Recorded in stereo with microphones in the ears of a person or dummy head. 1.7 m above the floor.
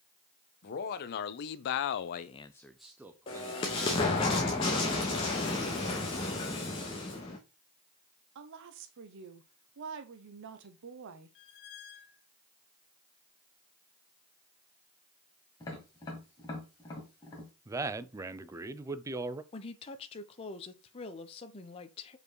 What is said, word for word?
Broad on our lee bow, I answered, still clinging. Alas for you! Why were you not a boy? That, Rand agreed, would be all right. When he touched her clothes, a thrill of something like terror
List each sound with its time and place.
0.6 s a man speaking: 50° left (ahead or behind), 1.2 m; by 4.3 s 25° right (ahead or behind), 1.5 m
3.3 s an explosion: 15° left (ahead or behind), 1.0 m
8.3 s a woman speaking: 65° right (ahead or behind), 1.2 m
11.3 s a squeak: 55° left (ahead or behind), 1.4 m
15.6 s tapping: 15° left (ahead or behind), 1.6 m
17.6 s a man speaking: 20° right (ahead or behind), 0.7 m
19.5 s a woman speaking: 35° left (ahead or behind), 1.1 m